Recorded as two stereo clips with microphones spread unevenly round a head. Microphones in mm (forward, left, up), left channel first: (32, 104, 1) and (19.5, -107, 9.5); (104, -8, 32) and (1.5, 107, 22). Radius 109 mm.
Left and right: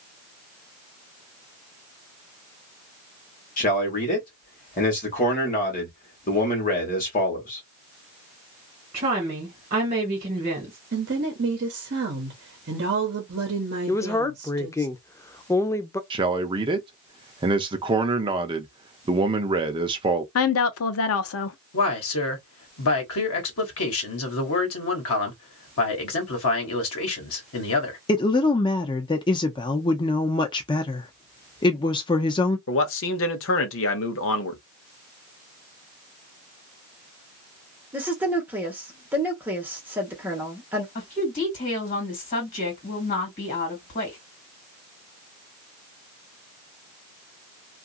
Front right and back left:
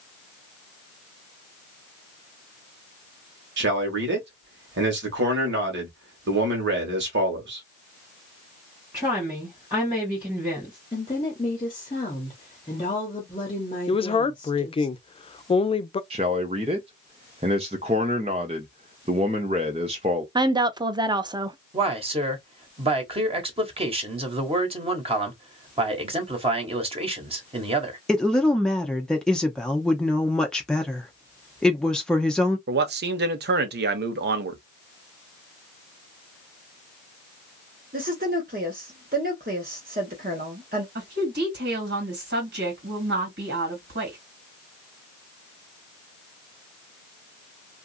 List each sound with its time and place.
3.6 s a man speaking: 145° left, 1.4 m
8.9 s a woman speaking: 160° right, 1.8 m
10.9 s a woman speaking: 110° right, 0.9 m
13.9 s a woman speaking: 10° left, 0.5 m
16.1 s a man speaking: 160° right, 0.5 m
20.4 s a woman speaking: 65° left, 0.7 m
21.7 s a man speaking: 80° left, 1.1 m
28.1 s a woman speaking: 30° left, 0.5 m
32.7 s a man speaking: 125° left, 0.8 m
37.9 s a woman speaking: 175° right, 1.1 m
41.0 s a woman speaking: 145° left, 1.9 m